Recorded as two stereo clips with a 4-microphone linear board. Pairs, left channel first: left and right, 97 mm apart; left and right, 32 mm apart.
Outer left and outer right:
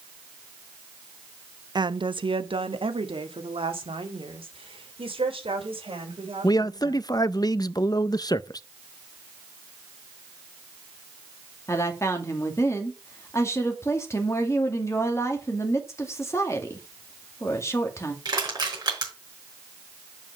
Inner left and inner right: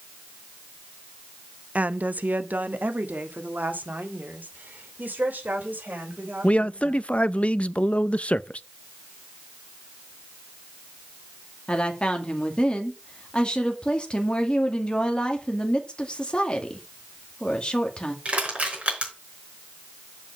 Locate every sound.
1.8 s a woman speaking: 50° right (ahead or behind), 0.5 m; by 7.0 s 80° right, 4.5 m
6.4 s a man speaking: 45° left (ahead or behind), 0.5 m
11.7 s a woman speaking: 30° left (ahead or behind), 2 m
18.2 s crushing: 45° right (ahead or behind), 5 m